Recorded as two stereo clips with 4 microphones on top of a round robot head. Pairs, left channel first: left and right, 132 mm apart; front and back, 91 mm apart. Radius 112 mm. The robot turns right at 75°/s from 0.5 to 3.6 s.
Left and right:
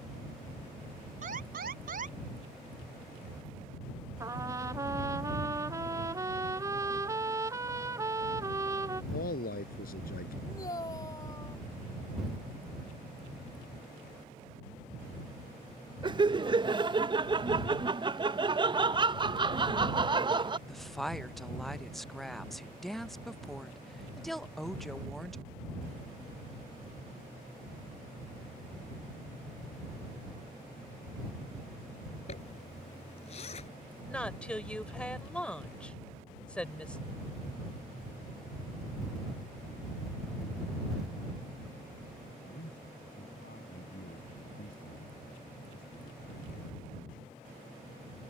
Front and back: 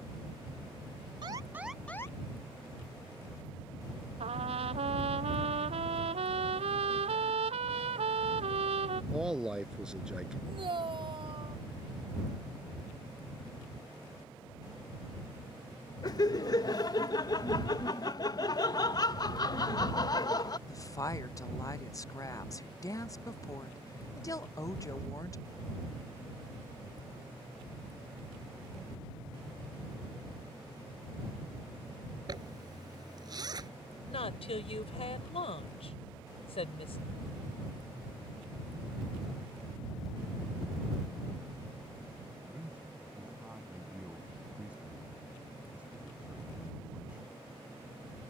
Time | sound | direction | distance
1.2 | an alarm | 130° right | ?
4.2 | a trumpet | 160° right | ?
9.1 | a man speaking | 100° left | ?
10.5 | a man speaking | 155° left | ?
16.0 | laughter | 40° right | ?
20.7 | a woman speaking | 5° left | ?
32.3 | a zipper | 140° left | ?
34.1 | a woman speaking | 10° left | ?
42.4 | a man speaking | 105° left | ?